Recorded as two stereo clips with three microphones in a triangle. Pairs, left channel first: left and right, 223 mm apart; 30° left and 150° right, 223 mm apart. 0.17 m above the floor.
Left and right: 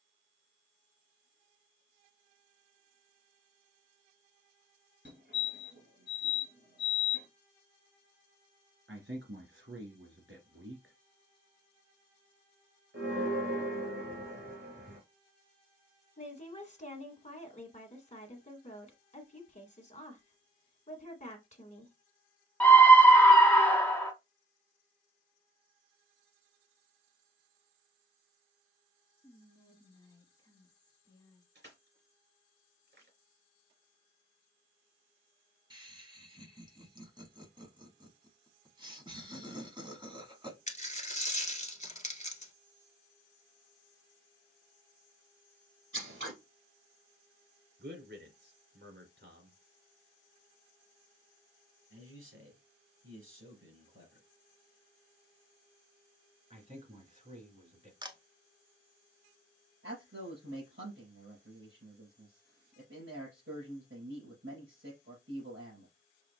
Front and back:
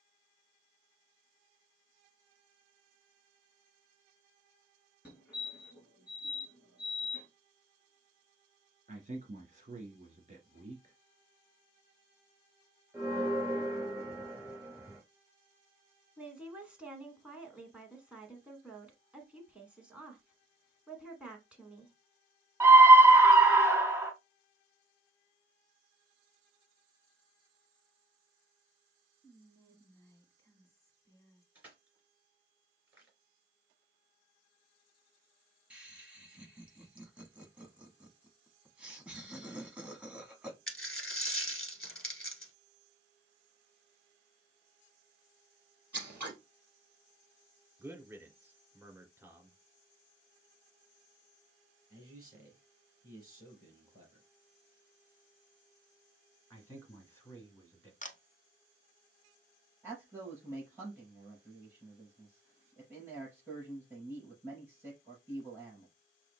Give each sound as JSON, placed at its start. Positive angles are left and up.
{"t": 5.0, "sound": "a fire alarm", "azimuth_deg": -65, "distance_m": 4.0}
{"t": 8.9, "sound": "a man speaking", "azimuth_deg": -95, "distance_m": 2.0}
{"t": 12.9, "sound": "a bell", "azimuth_deg": -75, "distance_m": 3.0}
{"t": 16.2, "sound": "a woman speaking", "azimuth_deg": 130, "distance_m": 1.4}
{"t": 22.6, "sound": "a scream", "azimuth_deg": 155, "distance_m": 1.1}
{"t": 29.2, "sound": "whispering", "azimuth_deg": 70, "distance_m": 1.0}
{"t": 31.6, "sound": "crushing", "azimuth_deg": -65, "distance_m": 3.0}
{"t": 35.7, "sound": "laughter", "azimuth_deg": -75, "distance_m": 1.1}
{"t": 40.7, "sound": "a dropped coin", "azimuth_deg": 40, "distance_m": 0.8}
{"t": 45.9, "sound": "scissors", "azimuth_deg": -65, "distance_m": 4.0}
{"t": 47.8, "sound": "a man speaking", "azimuth_deg": -75, "distance_m": 2.0}
{"t": 51.9, "sound": "a man speaking", "azimuth_deg": -80, "distance_m": 3.5}
{"t": 56.5, "sound": "a man speaking", "azimuth_deg": -45, "distance_m": 1.9}
{"t": 58.0, "sound": "a camera shutter", "azimuth_deg": -25, "distance_m": 0.5}
{"t": 59.8, "sound": "a man speaking", "azimuth_deg": -70, "distance_m": 4.0}